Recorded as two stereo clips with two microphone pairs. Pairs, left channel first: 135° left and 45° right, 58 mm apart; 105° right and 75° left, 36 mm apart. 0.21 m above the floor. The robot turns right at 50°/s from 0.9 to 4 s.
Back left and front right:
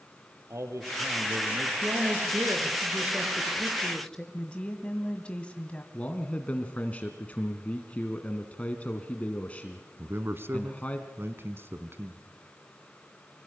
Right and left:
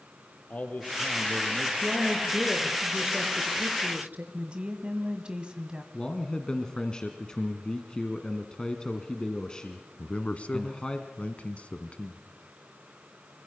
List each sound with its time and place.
0.5 s a man speaking: 65° right, 4 m; by 1.7 s 25° right, 4 m
1.8 s a woman speaking: 50° right, 3.5 m; by 4.2 s 55° left, 3.5 m
4.3 s a woman speaking: 90° left, 1.6 m
5.9 s a man speaking: 165° right, 1.7 m
10.0 s a man speaking: 70° right, 1.6 m